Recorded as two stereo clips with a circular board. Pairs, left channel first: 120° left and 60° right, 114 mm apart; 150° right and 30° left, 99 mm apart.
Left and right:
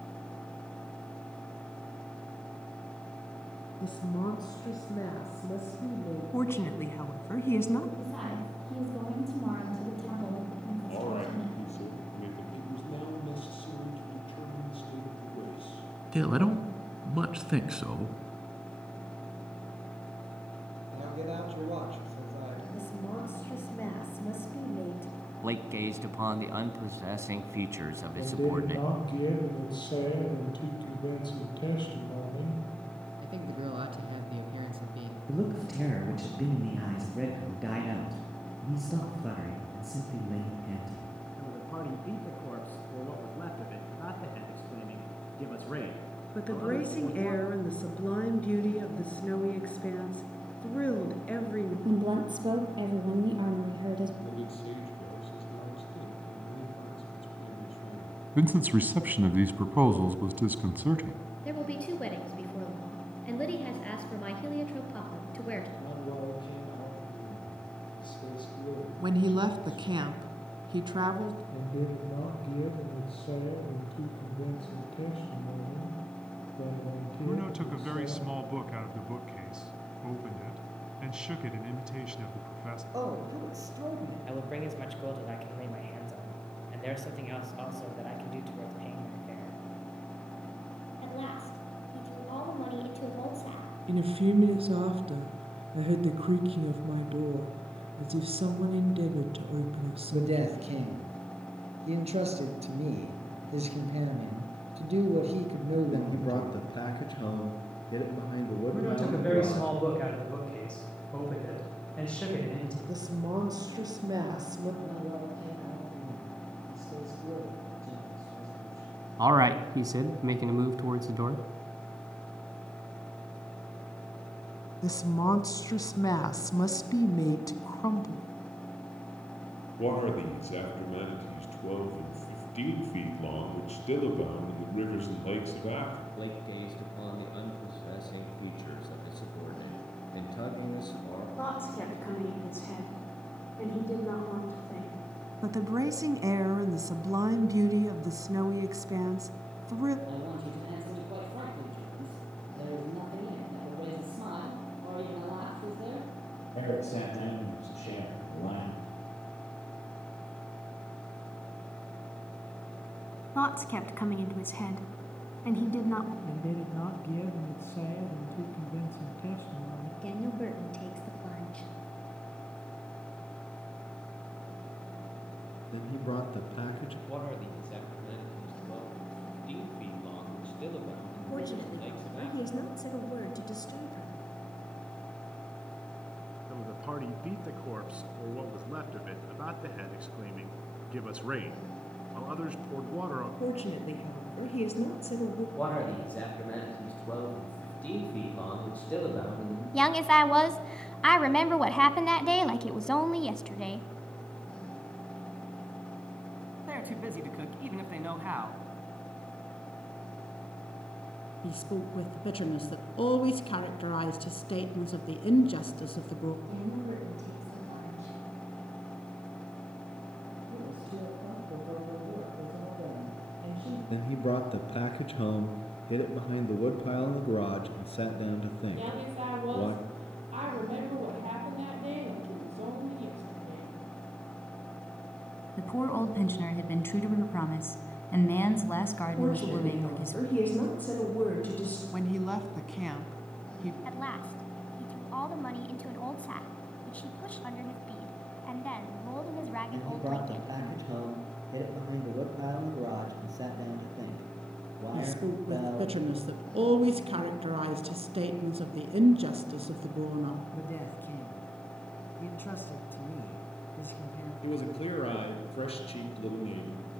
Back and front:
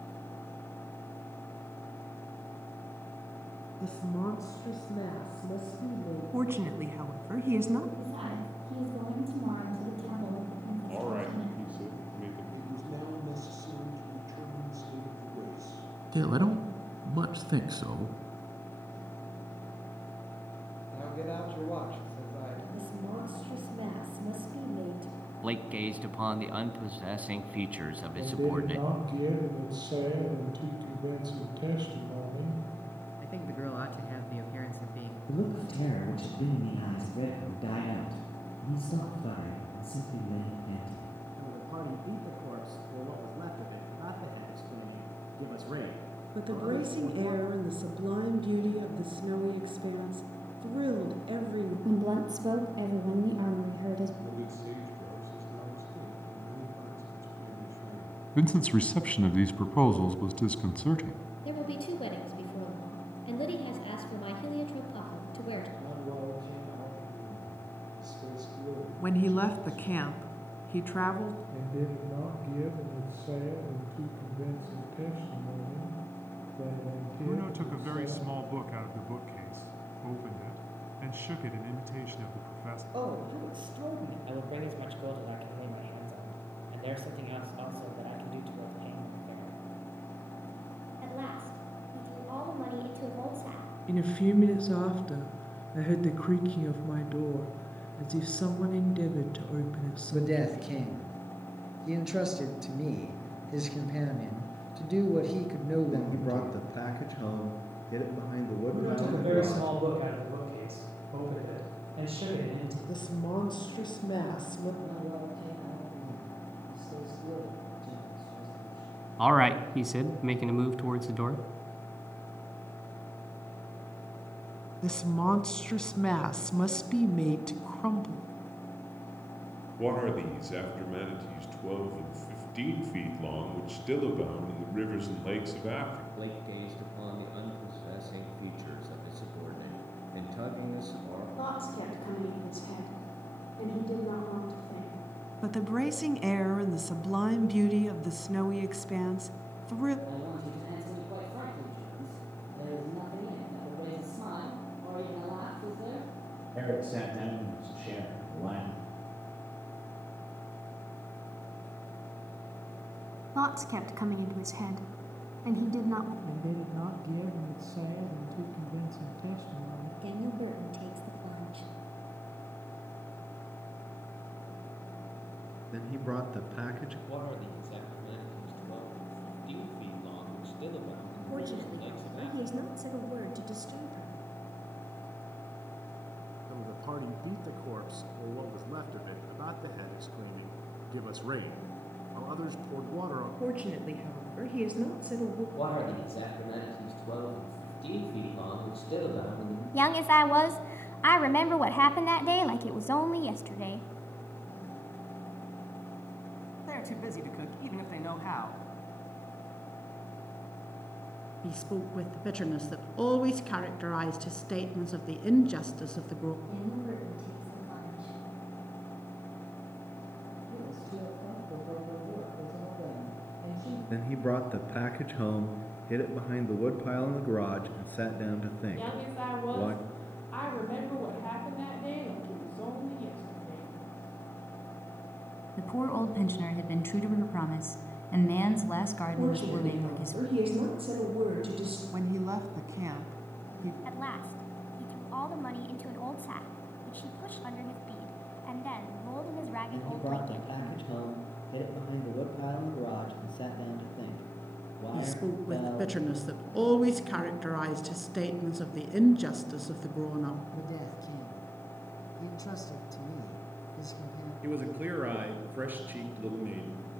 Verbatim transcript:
This monstrous mass must be laid. Fortunately, however, he is not. Besides, he is going tomorrow to the temple. All right, he said. It was now necessary to determine the state of the race. Still, I don't much think so. Now get out your watch, says I. This monstrous mass must be laid. Blake gazed upon the unpossessing features of his subordinate. Did not give a sad and too convincing testimony. I think the girl ought to have the appearance of being. The look of terror which had been in the eyes of Redcoat died out. He stopped firing and simply lay panting. So the party beat the corpse, or what was left of it, without the head exclaiming, "Give us rain." But the bracing air and the sublime beauty of the snowy expanse thrilled every. When Blunt spoke, everyone in the army heard his. Vincent's reception of these proposals was disconcerting. There will be two weddings before long, and Liddy has asked for my heliotrope papa to wear it. When he left the camp, he traveled and did not give an sad and too convincing testimony. Bruno took a very small book out of the bookcase, opened it, and shook it in imitation of the professor. Oh, how extraordinary! I will bring as much gold as I can lay my hands on. And there's something else also that I can do towards paying the fare. At last, he threw all the money into a gold sack. In a few minutes after, I heard the creaking of my door, as if someone endeavored to open it. The death came. He entrusted to me, his companion, to do what he could know that he brought the package home, hid it behind the wood. I took a very small book out of the bookcase, opened it, and shook it into this monstrous mass. All right, he said, making a move towards the door. This monstrous mass must be made to crumble. What are these after manatees twelve and fifteen feet long, which still abound in the rivers and lakes of Africa? Blake gazed upon the unpossessing features of his subordinate, and tugging the cigar. Thoughts kept coming in his head, and he did not want to think. But the bracing air and the sublime beauty of the snowy expanse thrilled. I want you to answer me quite frankly, Jones. There is nothing in it that will raise a smile, or even a laugh, is there? Eric sat down in his chair and laughed. Thoughts kept coming into his head, and he did not. And they did not give an sad and too convincing testimony. Daniel Burton takes the plunge. Then he brought the package. What are these after manatees twelve and fifteen feet long, which still abound? Fortunately, however, he has not said a word to disturb her. Some of the party beat the corpse, or what was left of it, about the head, exclaiming, "Give us rain," while others poured water on. Fortunately, however, he has not said a word. What are these after manatees twelve and fifteen feet long, which still abound? Young as I was, I remember what happened that day like it was only yesterday. They're too busy to cook, even if they know how. He spoke with the bitterness that always characterized his statements of the injustice of the group. Then he brought the package home, hid it behind the woodpile in the garage, and sat down to think. Young as I was, what? I remember what happened that day like it was only yesterday. The poor old pensioner had been true to her promise, and Man's last garden was blooming like his. He has not said a word to dis- When he left the camp, he... At last, he threw all the money into an old sack, which he pushed under his bead, and then rolled in his ragged old blanket. He brought the package home, hid it behind the woodpile in the garage, and sat down to think. Wire, he spoke with bell, bitterness that always characterized his statements of the injustice of the grown-up. The death came. He entrusted to me, his companion. He was a clear-eyed, fresh-cheeked little maiden,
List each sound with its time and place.
3.8 s a woman speaking: 130° left, 1.8 m; by 6.2 s 165° right, 4.5 m
6.3 s a woman speaking: 70° left, 1.4 m
8.0 s a woman speaking: 35° left, 6.5 m
10.9 s a man speaking: 105° left, 4.5 m
12.5 s a man speaking: 85° left, 5.5 m
16.1 s a man speaking: 20° left, 1.5 m
20.9 s a man speaking: 80° right, 6 m
22.7 s a woman speaking: 50° left, 4.5 m
25.4 s a man speaking: 30° right, 1.1 m
28.1 s a man speaking: 70° left, 6 m
33.2 s a man speaking: 85° right, 2.5 m
35.3 s a man speaking: 150° right, 3.5 m
41.4 s a man speaking: 50° left, 2.0 m
46.4 s a woman speaking: 40° left, 3 m
51.9 s a woman speaking: 15° right, 3.5 m
54.2 s a man speaking: 90° left, 6 m
58.4 s a man speaking: 100° right, 1.1 m
61.5 s a woman speaking: 160° right, 4 m
65.8 s a man speaking: 75° left, 6 m
69.0 s a woman speaking: 85° right, 1.9 m
71.5 s a man speaking: 95° left, 2.5 m
77.2 s a man speaking: 15° left, 1.1 m
82.9 s a man speaking: 5° right, 4.5 m
84.3 s a man speaking: 30° left, 4 m
91.0 s a woman speaking: 95° left, 5.5 m
93.9 s a woman speaking: 75° right, 2.5 m
100.1 s a man speaking: 55° right, 3 m
105.9 s a man speaking: 165° left, 3.5 m
108.7 s a man speaking: 40° left, 7.5 m
112.9 s a woman speaking: 115° right, 4 m
114.8 s a man speaking: 5° right, 4 m
119.2 s a man speaking: 55° right, 1.3 m
124.8 s a woman speaking: 135° left, 1.4 m
129.8 s a man speaking: 120° left, 4.5 m
136.2 s a man speaking: 70° left, 2.5 m
141.4 s a woman speaking: 170° right, 10 m
145.4 s a woman speaking: 60° right, 1.3 m
150.1 s a man speaking: 20° right, 4.5 m
156.5 s a man speaking: 110° left, 8 m
163.3 s a woman speaking: 55° left, 1.6 m
166.2 s a man speaking: 60° left, 1.4 m
170.0 s a woman speaking: 40° left, 3.5 m
175.7 s a man speaking: 110° left, 2.5 m
177.1 s a man speaking: 160° right, 4.5 m
181.3 s a woman speaking: 70° left, 2.5 m
186.5 s a man speaking: 15° left, 1.7 m
193.4 s a woman speaking: 105° left, 3.5 m
195.6 s a man speaking: 165° right, 9 m
199.7 s a woman speaking: 165° right, 1.0 m
206.7 s a man speaking: 120° right, 1.8 m
211.4 s a woman speaking: 130° left, 1.7 m
216.5 s a woman speaking: 50° right, 9 m
220.5 s a woman speaking: 25° right, 5 m
223.9 s a man speaking: 140° left, 2.5 m
228.7 s a woman speaking: 75° right, 6.5 m
235.6 s a woman speaking: 170° left, 1.7 m
239.2 s a woman speaking: 45° left, 7 m
241.9 s a woman speaking: 30° left, 1.6 m
243.8 s a woman speaking: 175° left, 1.5 m
249.7 s a man speaking: 115° right, 4.5 m
254.9 s a woman speaking: 60° right, 2.5 m
260.5 s a man speaking: 175° right, 2 m
264.4 s a man speaking: 100° left, 3.5 m